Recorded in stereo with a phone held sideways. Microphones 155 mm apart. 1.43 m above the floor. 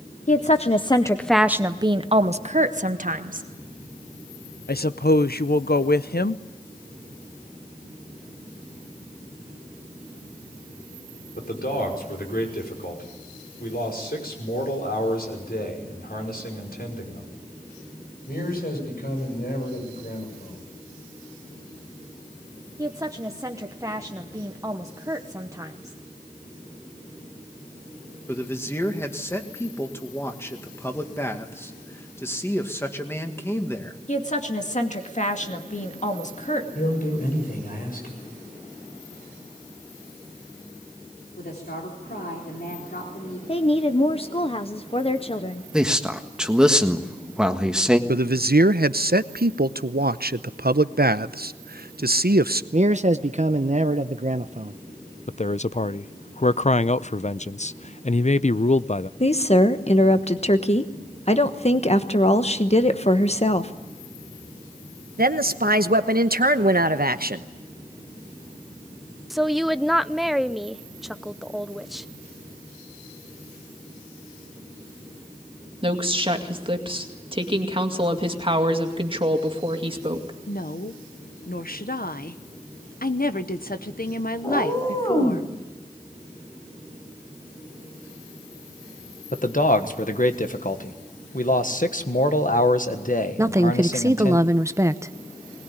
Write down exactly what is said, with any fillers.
He had such an eccentric fashion of being almost pert sometimes. I suppose you will go with him? But the dogs were the great difficulty. We lost six mortal hours a day in harnessing and tending them. Mears has become enamored of the gramophone. He had such an eccentric fashion of being almost curt sometimes. For the vizier had set people to watch at the public baths to see if such a man came there. He had such an eccentric fashion of being almost curt. He'll do anything I ask him. With a startled cry, the man dropped the knee. They needed more schoolhouses for their children. They stopped to listen while he sang. For the vizier had set people to watch at the public baths to see if... Mears has become enamored of the gramophone. But there is a party who are crying out for vengeance, and he may be ruled by them. Please, sir, interrupted Turkey. I don't think, after all, she did it for herself. Then the spy's weapon in turn went out of action. So you would not marry me, chuckled the old witch. Noakes shut his lips, taking counsel of his powers of control before he spoke. No, nor should I. I never did such a thing in my life before. But the dogs were the great difficulty. We lost six mortal hours a day. Nothing could exceed the love and respect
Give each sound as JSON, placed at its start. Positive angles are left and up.
{"t": 0.3, "sound": "a woman speaking", "side_deg": 55, "distance_m": 1.0}
{"t": 4.7, "sound": "a woman speaking", "side_deg": 85, "distance_m": 0.7}
{"t": 11.4, "sound": "a man speaking", "side_deg": 75, "distance_m": 5.0}
{"t": 18.3, "sound": "a man speaking", "side_deg": 75, "distance_m": 8.0}
{"t": 22.8, "sound": "a woman speaking", "side_deg": -20, "distance_m": 1.2}
{"t": 28.3, "sound": "a man speaking", "side_deg": 15, "distance_m": 2.0}
{"t": 34.1, "sound": "a woman speaking", "side_deg": 50, "distance_m": 2.0}
{"t": 36.8, "sound": "a man speaking", "side_deg": 65, "distance_m": 7.5}
{"t": 41.4, "sound": "a woman speaking", "side_deg": 85, "distance_m": 3.5}
{"t": 43.5, "sound": "a woman speaking", "side_deg": 40, "distance_m": 0.9}
{"t": 45.7, "sound": "a man speaking", "side_deg": -5, "distance_m": 1.6}
{"t": 48.1, "sound": "a man speaking", "side_deg": -80, "distance_m": 0.8}
{"t": 52.7, "sound": "a man speaking", "side_deg": -50, "distance_m": 0.7}
{"t": 55.3, "sound": "a man speaking", "side_deg": 50, "distance_m": 0.5}
{"t": 59.2, "sound": "a woman speaking", "side_deg": 45, "distance_m": 1.2}
{"t": 65.2, "sound": "a woman speaking", "side_deg": -70, "distance_m": 1.0}
{"t": 69.3, "sound": "a woman speaking", "side_deg": 0, "distance_m": 0.6}
{"t": 75.8, "sound": "a woman speaking", "side_deg": -35, "distance_m": 2.0}
{"t": 80.5, "sound": "a woman speaking", "side_deg": 70, "distance_m": 1.2}
{"t": 84.4, "sound": "a cat meowing", "side_deg": 30, "distance_m": 3.0}
{"t": 89.3, "sound": "a man speaking", "side_deg": 60, "distance_m": 1.5}
{"t": 93.4, "sound": "a woman speaking", "side_deg": -20, "distance_m": 0.9}